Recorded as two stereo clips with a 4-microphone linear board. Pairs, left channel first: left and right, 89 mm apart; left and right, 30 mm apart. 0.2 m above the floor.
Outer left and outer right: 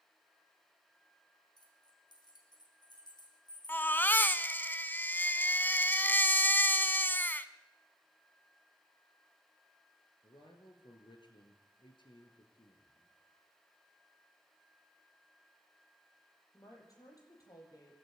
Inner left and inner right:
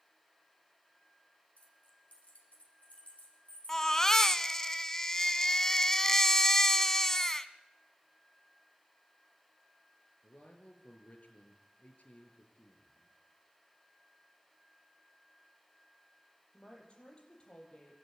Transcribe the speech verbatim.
Arrival from Richmond, eighteen fifteen. My choice for toll gate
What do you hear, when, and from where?
1.6 s keys jangling: 50° left (ahead or behind), 6 m
3.7 s a baby crying: 20° left (ahead or behind), 1.0 m
10.2 s a man speaking: 60° left (ahead or behind), 4.5 m
16.5 s a woman speaking: 40° left (ahead or behind), 7.5 m